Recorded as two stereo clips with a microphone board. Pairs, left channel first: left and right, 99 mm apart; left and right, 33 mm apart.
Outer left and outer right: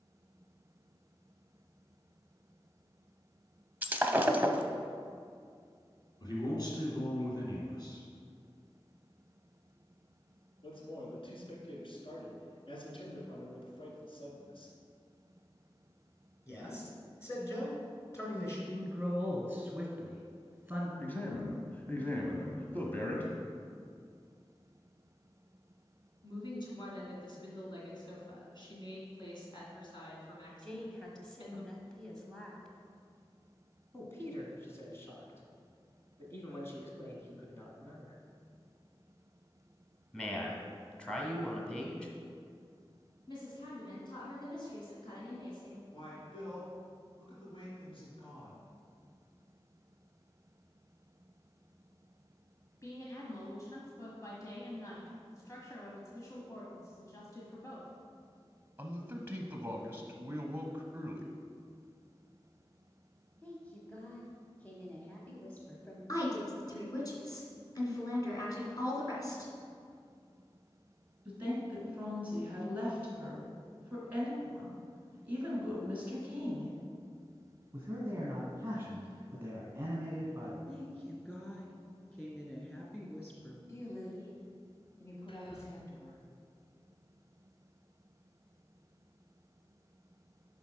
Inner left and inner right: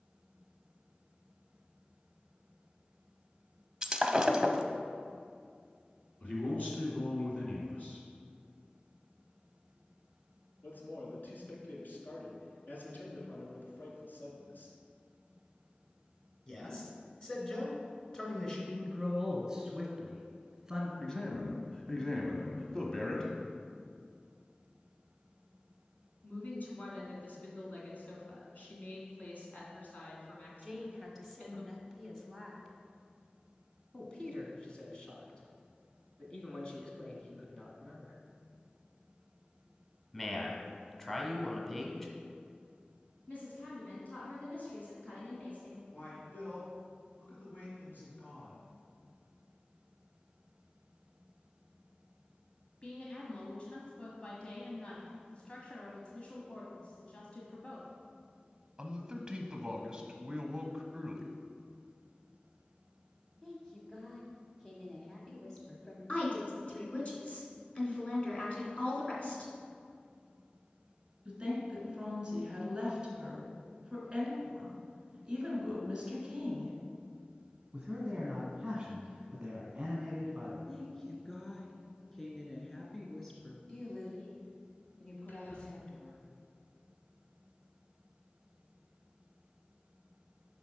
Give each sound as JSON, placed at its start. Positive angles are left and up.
{"t": 3.8, "sound": "breaking glass", "side_deg": -20, "distance_m": 0.6}
{"t": 6.2, "sound": "a man speaking", "side_deg": 45, "distance_m": 3.0}
{"t": 10.6, "sound": "a man speaking", "side_deg": 65, "distance_m": 2.0}
{"t": 16.5, "sound": "a man speaking", "side_deg": 30, "distance_m": 2.5}
{"t": 18.7, "sound": "a man speaking", "side_deg": -10, "distance_m": 1.4}
{"t": 21.0, "sound": "a man speaking", "side_deg": 20, "distance_m": 1.2}
{"t": 26.2, "sound": "a woman speaking", "side_deg": 55, "distance_m": 2.5}
{"t": 30.6, "sound": "a woman speaking", "side_deg": 5, "distance_m": 1.4}
{"t": 33.9, "sound": "a man speaking", "side_deg": 25, "distance_m": 1.8}
{"t": 40.1, "sound": "a man speaking", "side_deg": 10, "distance_m": 1.5}
{"t": 43.3, "sound": "a woman speaking", "side_deg": 50, "distance_m": 2.5}
{"t": 45.9, "sound": "a man speaking", "side_deg": 65, "distance_m": 3.5}
{"t": 52.8, "sound": "a woman speaking", "side_deg": 35, "distance_m": 1.3}
{"t": 58.8, "sound": "a man speaking", "side_deg": -20, "distance_m": 1.0}
{"t": 63.4, "sound": "a woman speaking", "side_deg": 15, "distance_m": 1.2}
{"t": 66.1, "sound": "a woman speaking", "side_deg": 40, "distance_m": 2.0}
{"t": 71.2, "sound": "a woman speaking", "side_deg": -15, "distance_m": 3.0}
{"t": 77.7, "sound": "a man speaking", "side_deg": -25, "distance_m": 1.9}
{"t": 80.7, "sound": "a woman speaking", "side_deg": 15, "distance_m": 2.5}
{"t": 83.7, "sound": "a woman speaking", "side_deg": 30, "distance_m": 1.2}
{"t": 85.3, "sound": "whispering", "side_deg": 60, "distance_m": 2.0}